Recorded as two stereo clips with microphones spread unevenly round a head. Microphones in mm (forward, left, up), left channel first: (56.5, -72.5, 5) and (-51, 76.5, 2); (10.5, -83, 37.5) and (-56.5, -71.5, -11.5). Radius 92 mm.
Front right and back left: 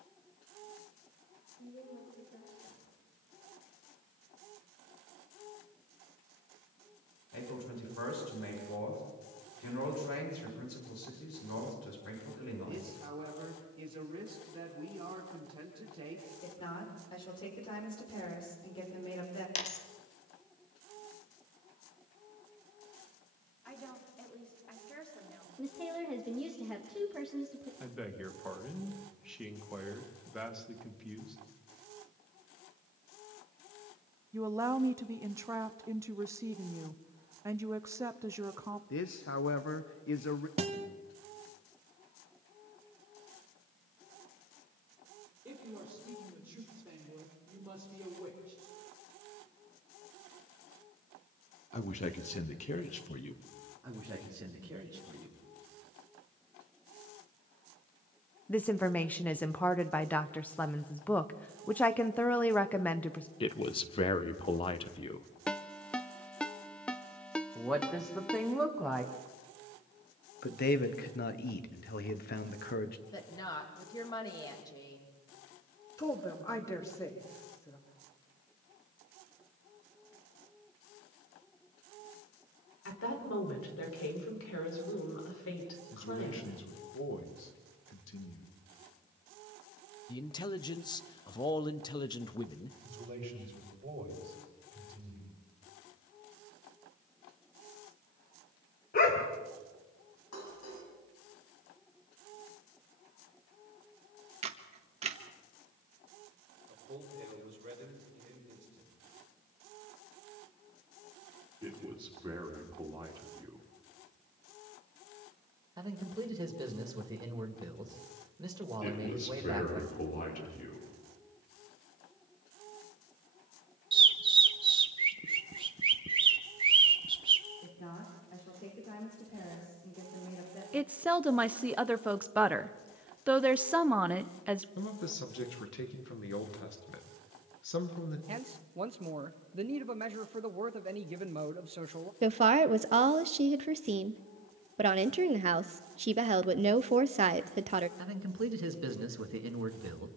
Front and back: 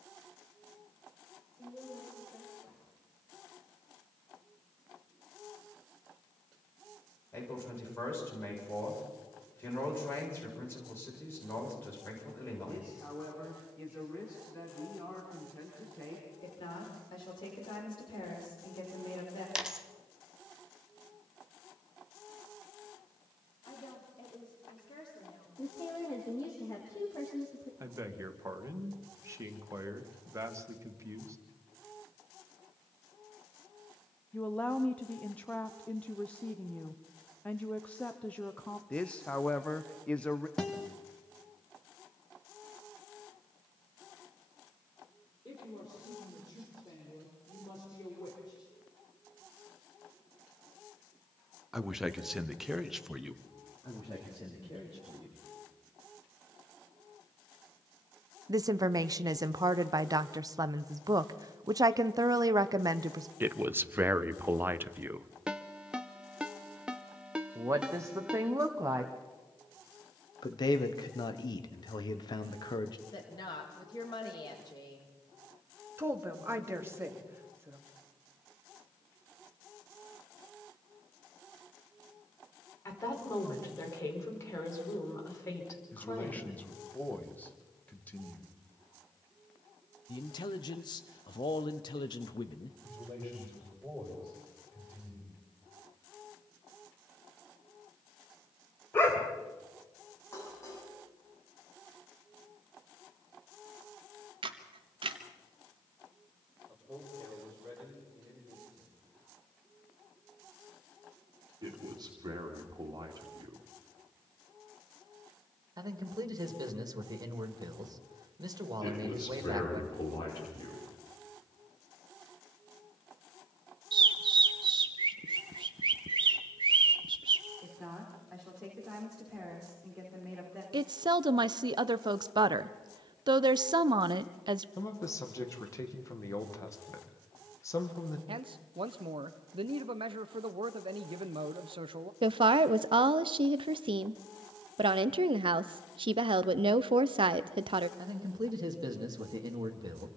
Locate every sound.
1.5 s a woman speaking: 80° right, 7.5 m
7.3 s a man speaking: 60° right, 7.5 m
12.7 s a man speaking: 65° left, 4.5 m
16.4 s a woman speaking: 10° left, 6.5 m
19.6 s a dropped coin: 55° right, 1.5 m
23.6 s a woman speaking: 30° left, 4.5 m
25.6 s a woman speaking: 40° left, 2 m
27.8 s a man speaking: 145° right, 2.5 m
34.3 s a woman speaking: 50° left, 0.7 m
38.9 s a man speaking: 70° right, 0.8 m
40.6 s a guitar: 70° left, 1.0 m
45.5 s a woman speaking: 50° left, 4.5 m
51.7 s a man speaking: 105° right, 1.1 m
53.8 s a man speaking: 55° left, 3.5 m
58.5 s a woman speaking: 130° right, 0.7 m
63.4 s a man speaking: 110° right, 1.0 m
65.5 s a ringtone: 25° left, 0.6 m
67.5 s a woman speaking: 145° right, 1.3 m
70.4 s a man speaking: 15° right, 1.4 m
73.1 s a woman speaking: 15° left, 2.5 m
76.0 s a woman speaking: 125° right, 2.5 m
82.8 s a woman speaking: 40° right, 5.5 m
85.9 s a man speaking: 70° right, 2.5 m
90.1 s a man speaking: 15° left, 0.8 m
92.8 s a man speaking: 70° left, 8 m
98.9 s a dog barking: 20° right, 3 m
100.3 s dishes clattering: 45° right, 8.5 m
104.4 s a camera shutter: 170° left, 1.3 m
106.7 s a man speaking: 75° left, 5.5 m
111.6 s a man speaking: 155° right, 2.5 m
115.8 s a man speaking: 165° right, 2.5 m
118.8 s a man speaking: 10° right, 5.5 m
123.9 s a bird: 140° left, 0.8 m
127.6 s a woman speaking: 105° right, 4.5 m
130.7 s a woman speaking: 160° right, 0.6 m
134.8 s a man speaking: 30° right, 1.7 m
138.3 s a man speaking: 175° left, 0.7 m
142.2 s a woman speaking: 175° left, 0.6 m
148.0 s a man speaking: 140° left, 1.7 m